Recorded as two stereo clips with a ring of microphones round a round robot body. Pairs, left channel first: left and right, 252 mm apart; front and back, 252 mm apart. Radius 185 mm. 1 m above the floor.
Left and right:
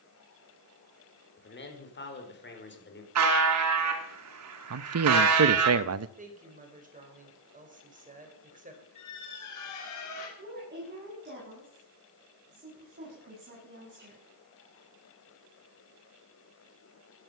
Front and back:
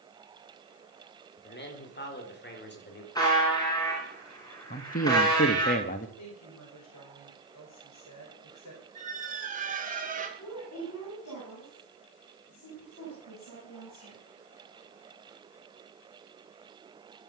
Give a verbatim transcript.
The men who followed the framers of the new... I'm feeling pretty fair, brother. Thank you, Mother Charming, Elsie said, except... Poor ignorant devils. Sympathetically sighed the master.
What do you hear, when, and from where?
1.4 s a man speaking: 45° left, 4.5 m
3.1 s a buzzer: 80° right, 3 m
4.7 s a man speaking: 65° right, 1.1 m
6.2 s a woman speaking: 30° right, 5.5 m
8.9 s a squeak: 120° left, 3.5 m
10.4 s a woman speaking: 40° right, 7.5 m